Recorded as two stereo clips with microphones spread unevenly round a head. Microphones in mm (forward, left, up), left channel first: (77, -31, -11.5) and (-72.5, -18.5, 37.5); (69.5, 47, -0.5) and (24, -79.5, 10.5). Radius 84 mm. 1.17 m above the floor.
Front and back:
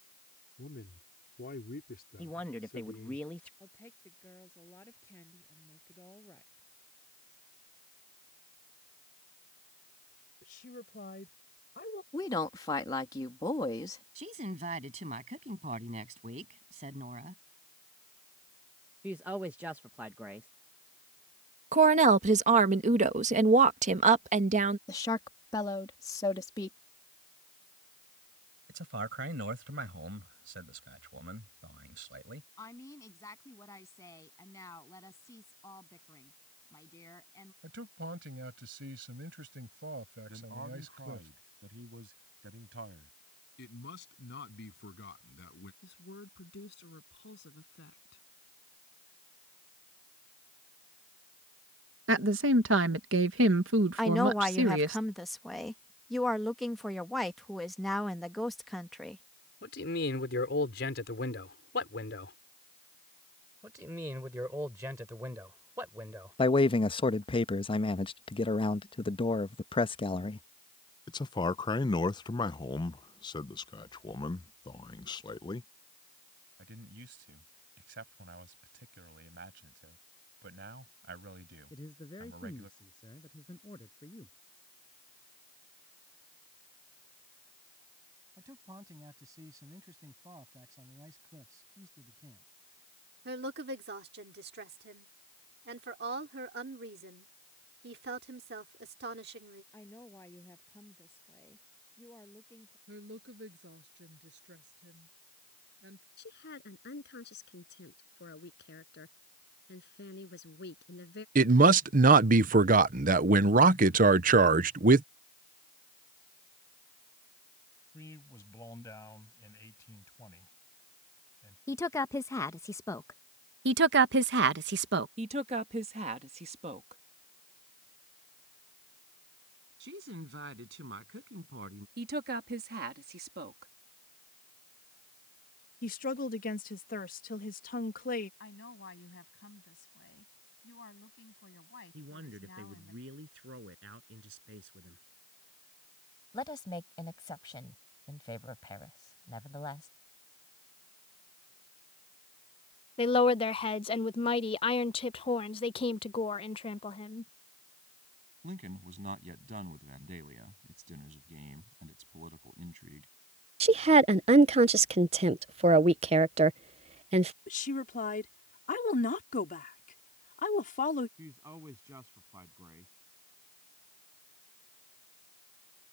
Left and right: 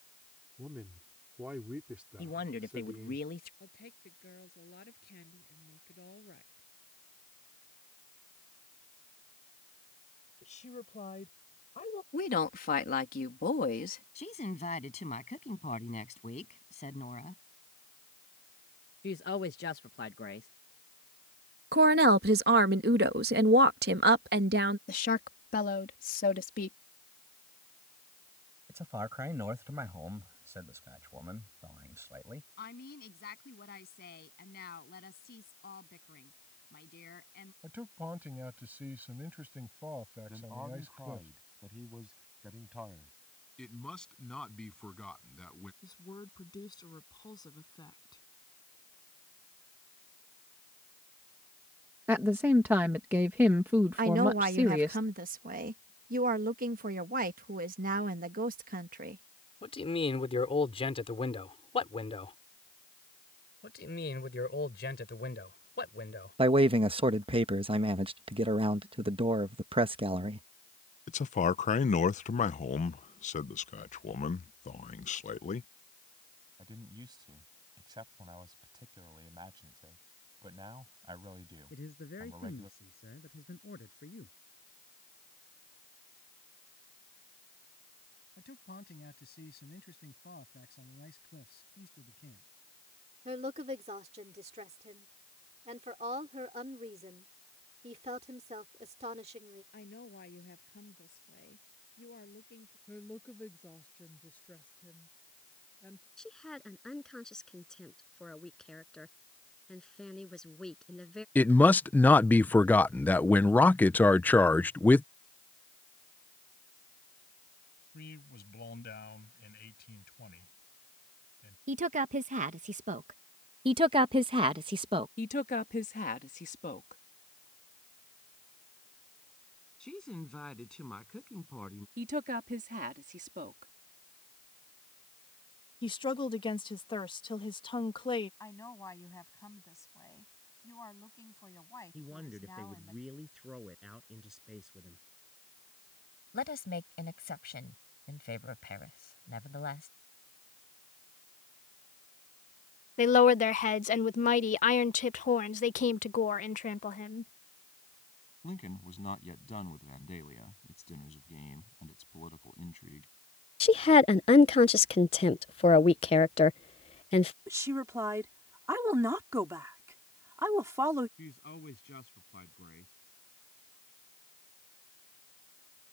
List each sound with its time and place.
0.6 s a man speaking: 30° right
2.2 s a man speaking: 75° left
3.6 s a woman speaking: 75° left
10.4 s a woman speaking: 35° left
12.1 s a woman speaking: 60° left
14.2 s a woman speaking: 125° left
19.0 s a woman speaking: 90° left
21.7 s a woman speaking: 145° right
24.9 s a woman speaking: 60° left
28.7 s a man speaking: 175° left
32.6 s a woman speaking: 70° left
37.6 s a man speaking: 170° left
40.3 s a man speaking: 165° left
43.6 s a man speaking: 15° right
45.8 s a woman speaking: 10° left
52.1 s a woman speaking: 170° left
54.0 s a woman speaking: 90° right
59.6 s a man speaking: 25° left
63.6 s a man speaking: 100° left
66.4 s a man speaking: 60° right
71.1 s a man speaking: 50° left
76.6 s a man speaking: 175° right
81.7 s a man speaking: 60° left
88.4 s a man speaking: 105° left
93.2 s a woman speaking: 170° right
99.7 s a woman speaking: 75° left
102.9 s a woman speaking: 150° left
106.2 s a woman speaking: 15° right
111.3 s a man speaking: 140° left
117.9 s a man speaking: 70° left
121.7 s a woman speaking: 75° right
123.7 s a woman speaking: 175° right
125.2 s a woman speaking: 120° left
129.8 s a woman speaking: 155° left
132.0 s a woman speaking: 160° right
135.8 s a woman speaking: 20° left
138.4 s a woman speaking: straight ahead
141.9 s a man speaking: 165° left
146.3 s a woman speaking: 65° left
153.0 s a woman speaking: 45° left
158.4 s a man speaking: 130° left
163.6 s a woman speaking: 115° left
167.5 s a woman speaking: 40° right
171.2 s a woman speaking: 105° left